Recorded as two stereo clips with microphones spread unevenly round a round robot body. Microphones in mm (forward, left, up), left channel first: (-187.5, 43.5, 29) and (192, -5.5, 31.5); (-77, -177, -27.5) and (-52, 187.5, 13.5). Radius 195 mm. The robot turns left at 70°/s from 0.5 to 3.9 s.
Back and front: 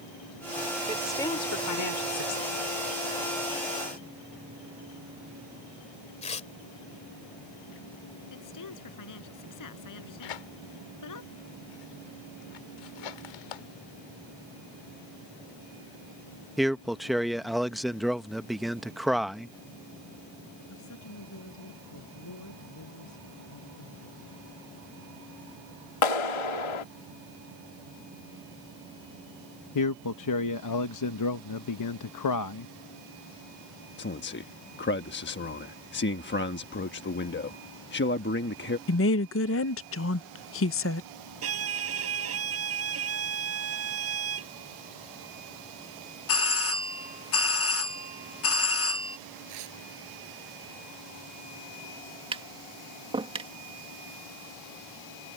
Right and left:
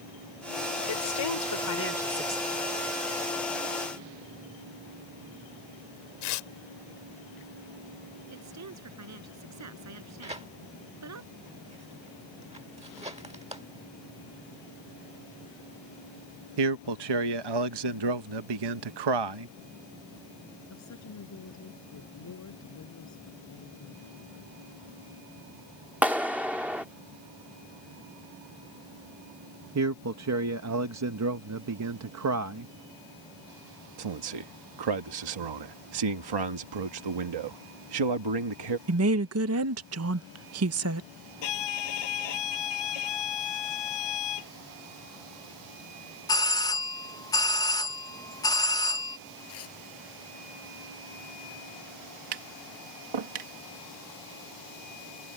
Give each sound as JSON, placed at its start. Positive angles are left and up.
{"t": 0.9, "sound": "a woman speaking", "azimuth_deg": -80}
{"t": 6.2, "sound": "tearing paper", "azimuth_deg": -115}
{"t": 8.3, "sound": "a woman speaking", "azimuth_deg": 130}
{"t": 10.2, "sound": "tearing paper", "azimuth_deg": 160}
{"t": 16.6, "sound": "a man speaking", "azimuth_deg": 80}
{"t": 20.7, "sound": "a woman speaking", "azimuth_deg": -140}
{"t": 26.0, "sound": "a clap", "azimuth_deg": 175}
{"t": 29.8, "sound": "a man speaking", "azimuth_deg": 135}
{"t": 34.0, "sound": "a man speaking", "azimuth_deg": 110}
{"t": 38.9, "sound": "a woman speaking", "azimuth_deg": 130}
{"t": 41.4, "sound": "a violin", "azimuth_deg": -65}
{"t": 46.3, "sound": "a doorbell", "azimuth_deg": -160}
{"t": 49.5, "sound": "tearing paper", "azimuth_deg": -35}
{"t": 52.3, "sound": "tapping", "azimuth_deg": 65}